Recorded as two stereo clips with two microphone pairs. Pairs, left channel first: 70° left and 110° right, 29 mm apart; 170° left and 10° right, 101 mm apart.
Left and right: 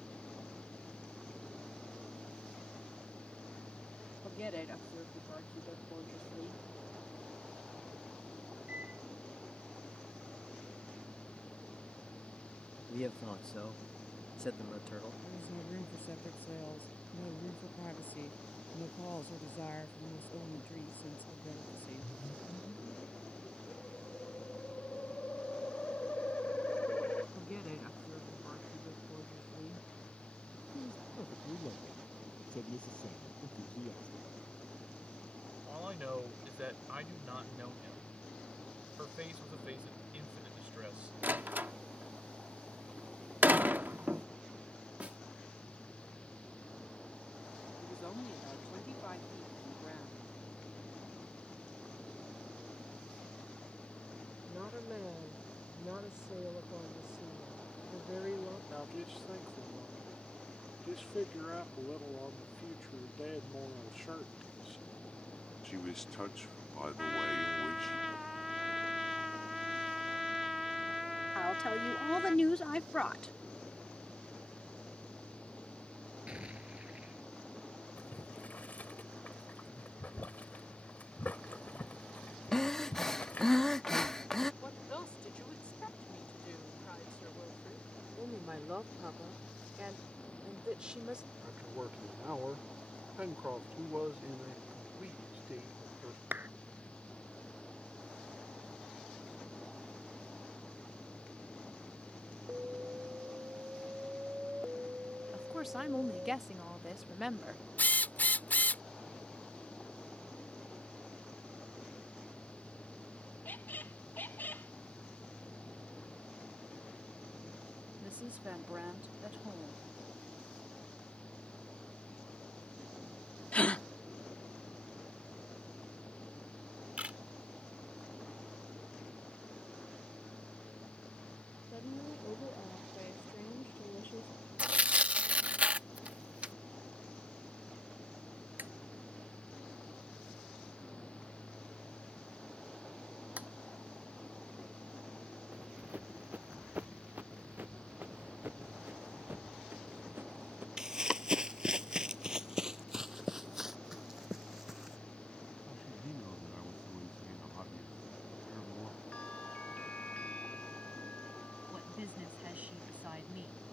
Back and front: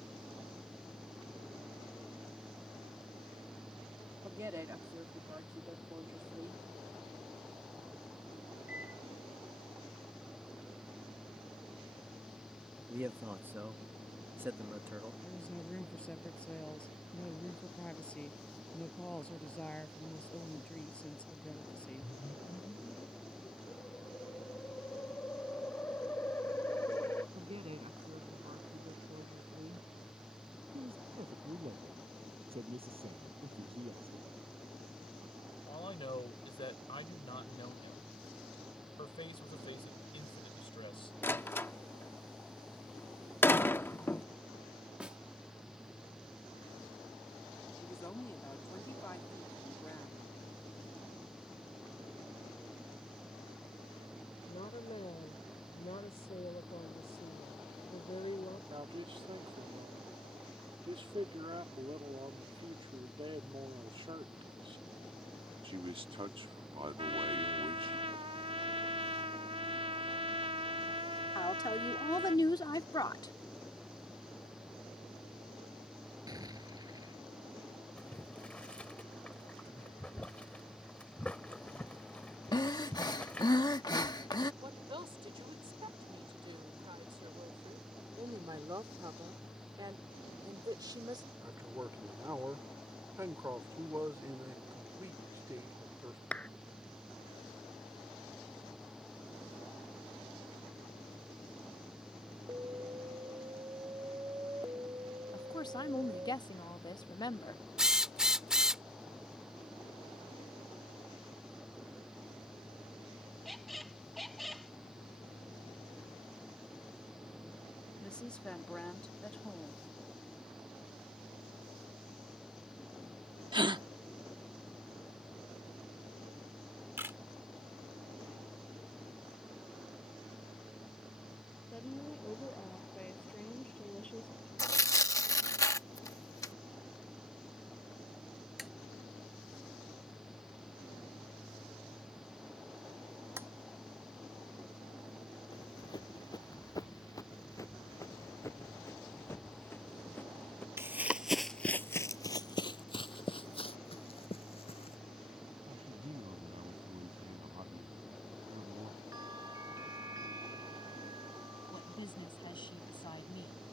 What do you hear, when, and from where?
4.2 s a woman speaking: 45° left
8.7 s a microwave: 80° right
12.9 s a man speaking: 45° left
15.2 s a woman speaking: 95° left
22.0 s a whoosh: 105° left
27.4 s a woman speaking: straight ahead
30.7 s a man speaking: 20° left
35.7 s a man speaking: 160° right
41.2 s a door slam: 120° right
45.0 s a snare drum: 85° right
47.8 s a woman speaking: 110° left
54.5 s a woman speaking: 175° right
58.7 s a man speaking: 15° right
65.6 s a man speaking: 5° right
67.0 s a trumpet: 25° right
71.3 s a woman speaking: 130° left
76.3 s an explosion: 60° right
78.0 s boiling: 95° left
82.5 s breathing: 140° left
84.6 s a woman speaking: 20° left
88.2 s a woman speaking: 50° right
91.4 s a man speaking: 65° right
96.3 s a clap: 110° right
102.5 s an alarm: 60° right
105.3 s a woman speaking: 170° left
107.8 s a drill: 75° left
113.5 s a squeak: 85° left
118.0 s a woman speaking: 110° right
123.5 s a gasp: 30° left
127.0 s a camera shutter: 70° right
131.7 s a woman speaking: 95° left
134.6 s tearing paper: 140° right
138.6 s tapping: 95° right
143.4 s tapping: 75° right
145.5 s running footsteps: 145° right; by 150.7 s 110° right
150.8 s running footsteps: 55° right; by 155.0 s 170° left
155.7 s a man speaking: 15° right
159.1 s a bell: 45° left
161.7 s a woman speaking: 150° right